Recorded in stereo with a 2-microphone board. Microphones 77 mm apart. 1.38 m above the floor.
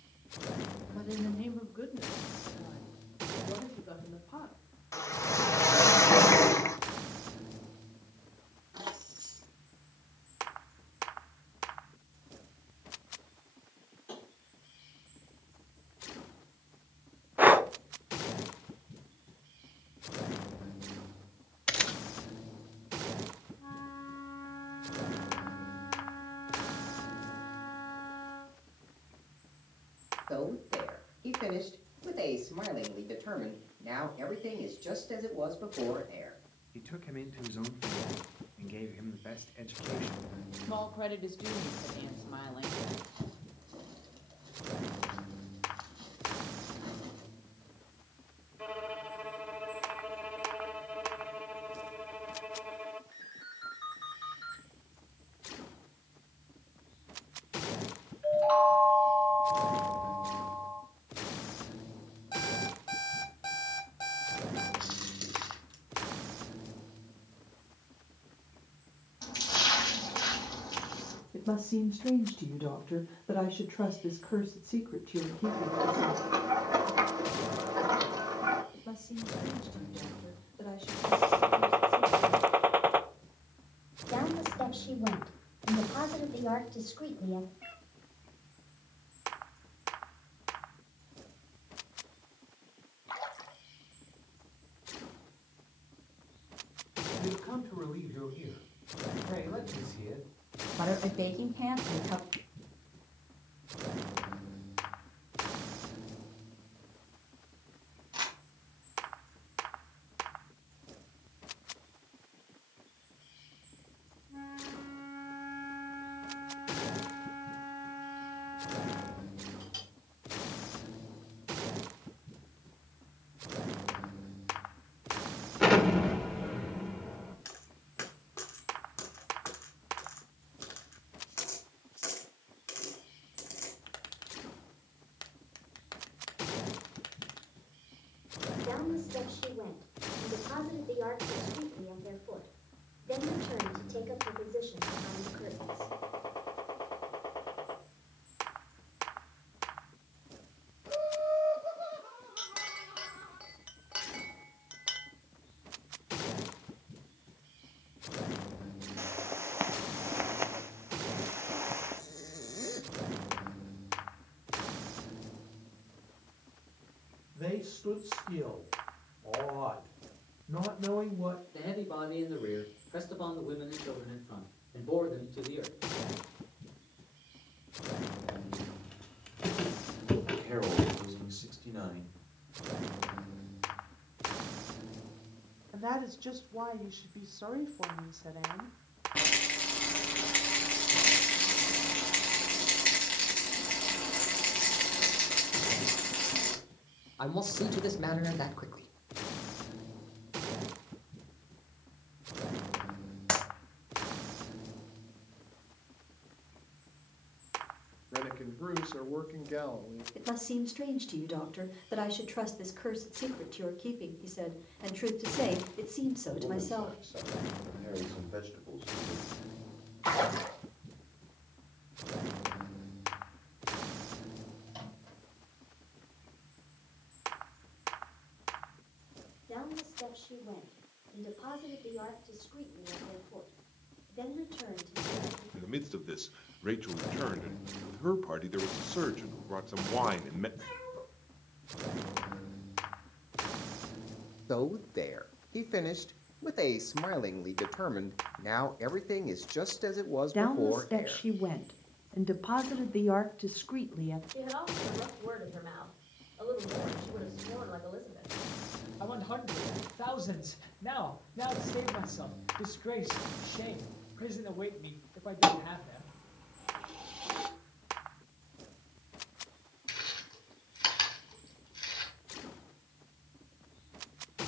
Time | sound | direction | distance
0.9 | a woman speaking | 10° left (ahead or behind) | 2.0 m
4.9 | a whoosh | 40° left (ahead or behind) | 0.8 m
8.7 | keys jangling | 60° right (ahead or behind) | 0.9 m
14.1 | tapping | 25° left (ahead or behind) | 3.5 m
17.4 | breathing | 25° right (ahead or behind) | 0.5 m
21.7 | a camera shutter | 15° left (ahead or behind) | 0.8 m
23.6 | a flute | 70° left (ahead or behind) | 1.6 m
30.3 | a man speaking | 60° right (ahead or behind) | 5 m
36.7 | a man speaking | 20° left (ahead or behind) | 1.0 m
40.7 | a woman speaking | 80° left | 1.7 m
42.9 | a drawer | 75° right (ahead or behind) | 4 m
48.6 | a violin | 15° right (ahead or behind) | 0.8 m
53.1 | a ringtone | 60° left (ahead or behind) | 3 m
58.2 | a chime | 20° right (ahead or behind) | 2 m
62.3 | an alarm clock | 70° left (ahead or behind) | 3.5 m
64.8 | a crack | 75° right (ahead or behind) | 4.5 m
69.2 | a splash | 60° left (ahead or behind) | 3.5 m
71.3 | a woman speaking | 25° left (ahead or behind) | 1.3 m
75.4 | dishes clattering | 50° right (ahead or behind) | 1.0 m
78.7 | a woman speaking | 65° left (ahead or behind) | 4 m
81.0 | a gunshot | 25° right (ahead or behind) | 0.5 m
84.1 | a woman speaking | 65° left (ahead or behind) | 5.5 m
87.6 | a cat meowing | 30° right (ahead or behind) | 3.5 m
93.1 | a splash | 55° left (ahead or behind) | 0.8 m
97.2 | a man speaking | 30° left (ahead or behind) | 5 m
100.8 | a woman speaking | 45° right (ahead or behind) | 1.2 m
102.3 | a finger snap | 60° right (ahead or behind) | 0.8 m
108.1 | crumpling | 80° right | 2 m
114.3 | a flute | 45° right (ahead or behind) | 2.5 m
119.6 | a clink | 45° right (ahead or behind) | 5 m
125.6 | an explosion | 5° left (ahead or behind) | 1.9 m
127.5 | a dropped coin | 35° left (ahead or behind) | 2 m
133.9 | tapping | 65° left (ahead or behind) | 0.9 m
138.7 | a woman speaking | 45° right (ahead or behind) | 5.5 m
145.6 | a gunshot | 60° left (ahead or behind) | 0.8 m
150.8 | laughter | 45° right (ahead or behind) | 4.5 m
152.4 | a clink | 15° right (ahead or behind) | 1.1 m
159.0 | a whoosh | 35° right (ahead or behind) | 0.6 m
162.0 | a zipper | 50° left (ahead or behind) | 0.7 m
167.3 | a man speaking | 55° right (ahead or behind) | 2.0 m
171.5 | a man speaking | 65° left (ahead or behind) | 4 m
178.3 | a squeak | 10° left (ahead or behind) | 1.2 m
180.3 | a man speaking | 50° right (ahead or behind) | 4 m
185.7 | a woman speaking | 60° right (ahead or behind) | 1.2 m
189.2 | a rattle | 15° left (ahead or behind) | 1.5 m
190.9 | a rattle | 15° left (ahead or behind) | 1.9 m
197.2 | a man speaking | 55° left (ahead or behind) | 1.3 m
203.3 | a clap | 10° left (ahead or behind) | 1.0 m
208.1 | a man speaking | 10° left (ahead or behind) | 1.4 m
210.2 | a woman speaking | 10° left (ahead or behind) | 2.5 m
216.2 | a man speaking | 60° right (ahead or behind) | 5 m
220.0 | a splash | 45° left (ahead or behind) | 3.5 m
224.7 | a microwave | 60° right (ahead or behind) | 5.5 m
229.5 | a woman speaking | 55° left (ahead or behind) | 4.5 m
235.6 | a man speaking | 10° right (ahead or behind) | 0.9 m
240.6 | a cat meowing | 55° left (ahead or behind) | 5 m
244.5 | a man speaking | 50° left (ahead or behind) | 0.6 m
250.3 | a woman speaking | 20° left (ahead or behind) | 1.0 m
254.3 | a woman speaking | 55° right (ahead or behind) | 5.5 m
259.0 | a man speaking | 60° left (ahead or behind) | 1.7 m
265.4 | a thud | 15° right (ahead or behind) | 1.0 m
269.9 | chewing | 70° left (ahead or behind) | 3.5 m